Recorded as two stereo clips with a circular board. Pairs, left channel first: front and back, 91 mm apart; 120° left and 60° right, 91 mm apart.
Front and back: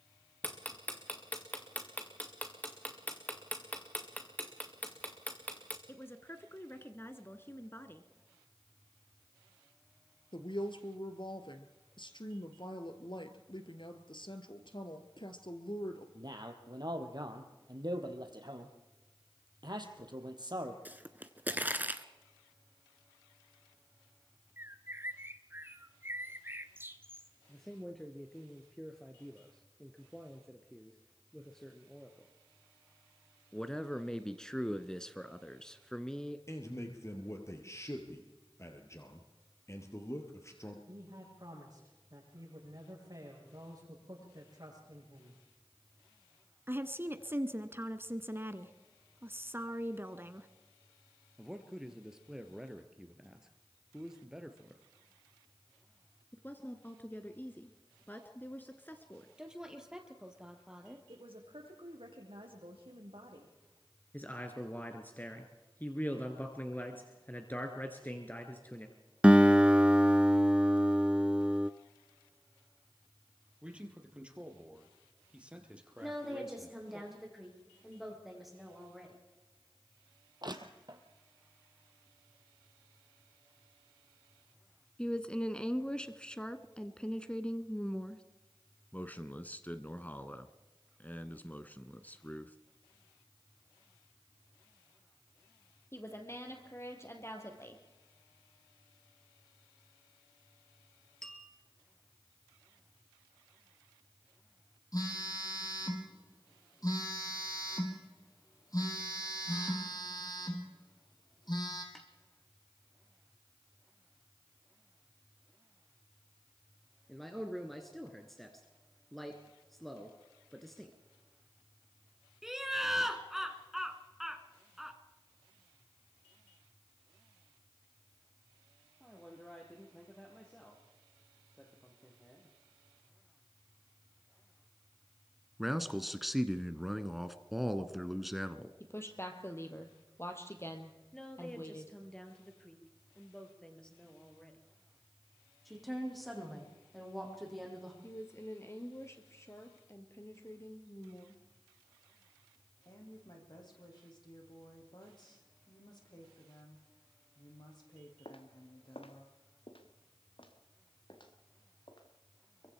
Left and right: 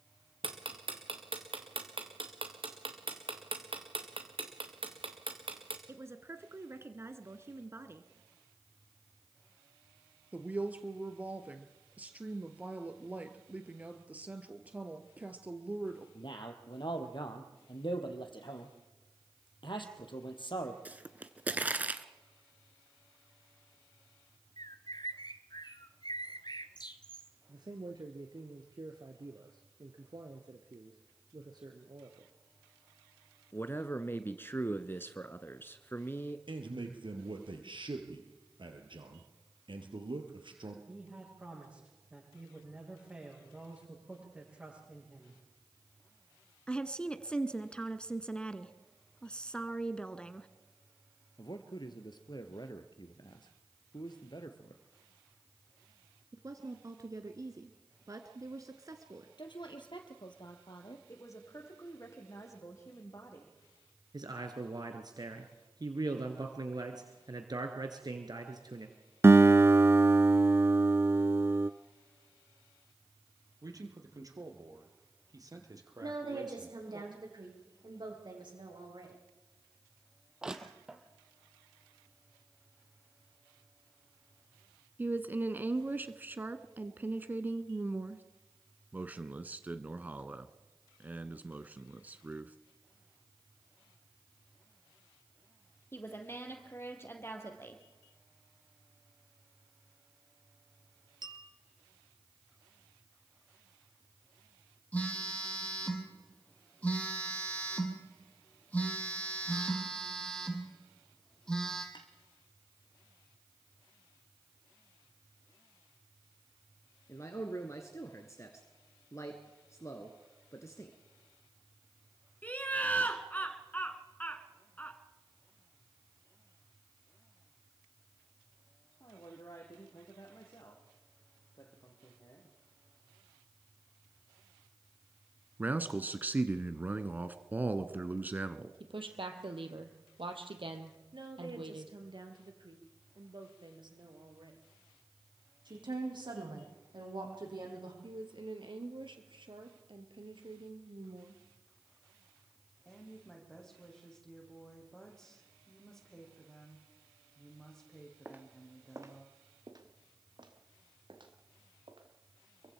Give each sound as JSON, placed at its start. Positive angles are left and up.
{"t": 0.4, "sound": "ticking", "azimuth_deg": -75, "distance_m": 2.5}
{"t": 5.9, "sound": "a woman speaking", "azimuth_deg": -35, "distance_m": 1.7}
{"t": 10.3, "sound": "a woman speaking", "azimuth_deg": 10, "distance_m": 2.0}
{"t": 16.1, "sound": "a man speaking", "azimuth_deg": 145, "distance_m": 3.0}
{"t": 20.9, "sound": "a pop", "azimuth_deg": -120, "distance_m": 1.0}
{"t": 24.6, "sound": "a bird", "azimuth_deg": 125, "distance_m": 1.3}
{"t": 27.5, "sound": "a man speaking", "azimuth_deg": -85, "distance_m": 1.9}
{"t": 33.5, "sound": "a man speaking", "azimuth_deg": 80, "distance_m": 1.3}
{"t": 36.5, "sound": "a man speaking", "azimuth_deg": -55, "distance_m": 3.0}
{"t": 40.9, "sound": "a man speaking", "azimuth_deg": -135, "distance_m": 7.0}
{"t": 46.7, "sound": "a woman speaking", "azimuth_deg": -175, "distance_m": 1.1}
{"t": 51.4, "sound": "a man speaking", "azimuth_deg": 100, "distance_m": 2.0}
{"t": 56.3, "sound": "a woman speaking", "azimuth_deg": -55, "distance_m": 1.3}
{"t": 59.4, "sound": "a woman speaking", "azimuth_deg": 100, "distance_m": 3.5}
{"t": 61.1, "sound": "a woman speaking", "azimuth_deg": 175, "distance_m": 5.5}
{"t": 64.1, "sound": "a man speaking", "azimuth_deg": -65, "distance_m": 2.0}
{"t": 69.2, "sound": "a guitar", "azimuth_deg": -105, "distance_m": 0.8}
{"t": 73.6, "sound": "a man speaking", "azimuth_deg": -105, "distance_m": 3.5}
{"t": 76.0, "sound": "a woman speaking", "azimuth_deg": -90, "distance_m": 7.5}
{"t": 80.4, "sound": "crushing", "azimuth_deg": -140, "distance_m": 2.0}
{"t": 85.0, "sound": "a woman speaking", "azimuth_deg": -60, "distance_m": 1.1}
{"t": 88.9, "sound": "a man speaking", "azimuth_deg": -30, "distance_m": 1.2}
{"t": 95.9, "sound": "a woman speaking", "azimuth_deg": 60, "distance_m": 4.0}
{"t": 101.2, "sound": "a bell", "azimuth_deg": -80, "distance_m": 2.5}
{"t": 104.9, "sound": "a phone buzzing", "azimuth_deg": 45, "distance_m": 4.0}
{"t": 109.5, "sound": "a phone buzzing", "azimuth_deg": 40, "distance_m": 4.0}
{"t": 112.0, "sound": "a snare drum", "azimuth_deg": 85, "distance_m": 2.5}
{"t": 117.1, "sound": "a man speaking", "azimuth_deg": 90, "distance_m": 1.9}
{"t": 122.4, "sound": "laughter", "azimuth_deg": 100, "distance_m": 1.6}
{"t": 129.0, "sound": "a man speaking", "azimuth_deg": 80, "distance_m": 4.5}
{"t": 135.6, "sound": "a man speaking", "azimuth_deg": -95, "distance_m": 1.3}
{"t": 138.8, "sound": "a woman speaking", "azimuth_deg": -60, "distance_m": 3.0}
{"t": 141.1, "sound": "a woman speaking", "azimuth_deg": -80, "distance_m": 3.5}
{"t": 145.7, "sound": "a woman speaking", "azimuth_deg": -90, "distance_m": 6.5}
{"t": 148.0, "sound": "a woman speaking", "azimuth_deg": -55, "distance_m": 3.0}
{"t": 152.8, "sound": "a woman speaking", "azimuth_deg": 35, "distance_m": 6.5}
{"t": 158.2, "sound": "footsteps", "azimuth_deg": 15, "distance_m": 2.0}